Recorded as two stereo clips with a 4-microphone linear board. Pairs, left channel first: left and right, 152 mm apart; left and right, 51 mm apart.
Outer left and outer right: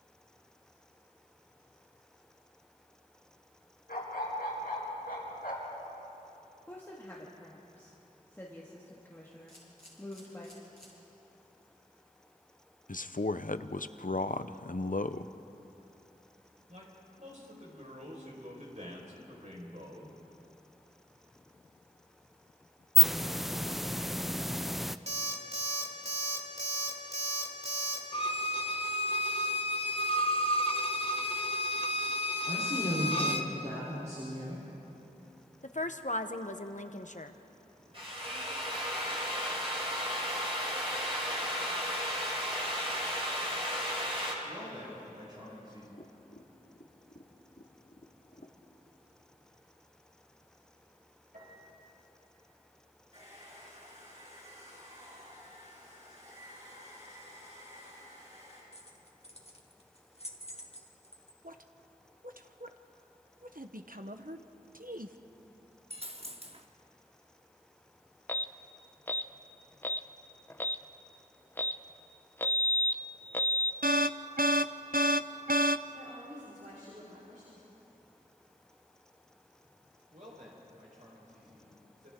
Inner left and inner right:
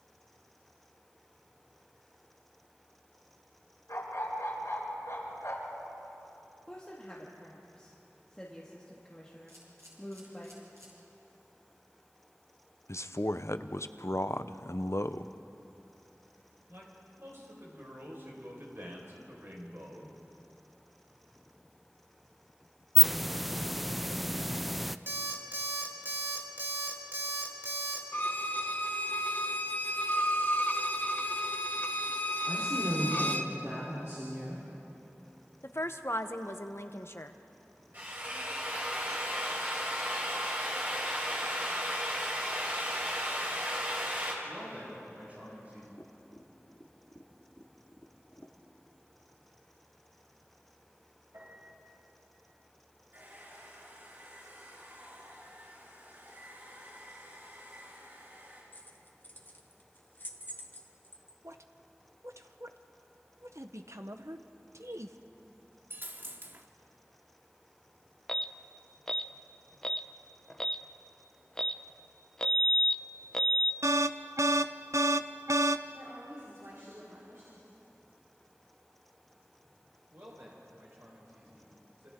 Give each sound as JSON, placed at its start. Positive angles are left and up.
{"t": 3.9, "sound": "a dog barking", "side_deg": 75, "distance_m": 4.5}
{"t": 6.7, "sound": "a woman speaking", "side_deg": 15, "distance_m": 1.9}
{"t": 9.5, "sound": "a camera shutter", "side_deg": -70, "distance_m": 7.0}
{"t": 12.9, "sound": "a man speaking", "side_deg": 60, "distance_m": 0.6}
{"t": 16.7, "sound": "a man speaking", "side_deg": -50, "distance_m": 5.0}
{"t": 22.9, "sound": "a hiss", "side_deg": 0, "distance_m": 0.5}
{"t": 25.1, "sound": "an alarm clock", "side_deg": -45, "distance_m": 2.5}
{"t": 28.1, "sound": "a violin", "side_deg": 40, "distance_m": 1.2}
{"t": 32.5, "sound": "a woman speaking", "side_deg": -50, "distance_m": 3.5}
{"t": 35.6, "sound": "a woman speaking", "side_deg": 55, "distance_m": 0.9}
{"t": 37.9, "sound": "a drill", "side_deg": -35, "distance_m": 4.0}
{"t": 44.4, "sound": "a man speaking", "side_deg": -30, "distance_m": 9.5}
{"t": 46.0, "sound": "tapping", "side_deg": 60, "distance_m": 2.0}
{"t": 51.3, "sound": "a piano", "side_deg": -70, "distance_m": 9.0}
{"t": 53.1, "sound": "a hair dryer", "side_deg": -45, "distance_m": 8.5}
{"t": 58.7, "sound": "keys jangling", "side_deg": 40, "distance_m": 1.7}
{"t": 61.4, "sound": "a woman speaking", "side_deg": -65, "distance_m": 1.0}
{"t": 65.9, "sound": "a dropped coin", "side_deg": -40, "distance_m": 1.0}
{"t": 68.3, "sound": "an alarm", "side_deg": 15, "distance_m": 0.6}
{"t": 73.8, "sound": "an alarm", "side_deg": -70, "distance_m": 0.5}
{"t": 75.9, "sound": "a woman speaking", "side_deg": -70, "distance_m": 4.5}
{"t": 80.1, "sound": "a man speaking", "side_deg": -60, "distance_m": 4.5}